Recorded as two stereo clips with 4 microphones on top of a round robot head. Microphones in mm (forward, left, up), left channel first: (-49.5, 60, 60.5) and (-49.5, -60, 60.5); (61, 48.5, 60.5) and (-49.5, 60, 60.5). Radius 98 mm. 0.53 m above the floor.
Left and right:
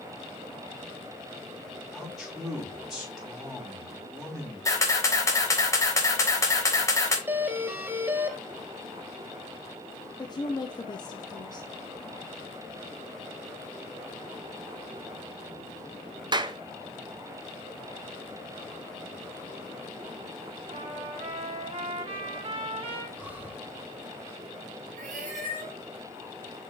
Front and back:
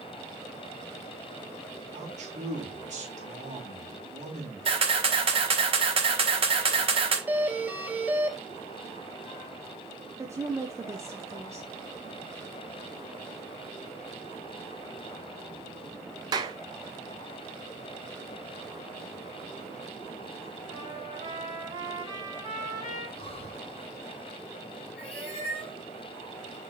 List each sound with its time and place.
1.9 s a man speaking: straight behind, 4 m
4.7 s a camera shutter: 150° left, 2 m
7.3 s a doorbell: 135° right, 1.1 m
10.2 s a woman speaking: 120° left, 1.0 m
16.3 s a clap: 135° right, 0.8 m
20.7 s a trumpet: 130° right, 2.5 m
23.2 s breathing: 15° right, 1.2 m
25.0 s a cat meowing: 90° right, 3.5 m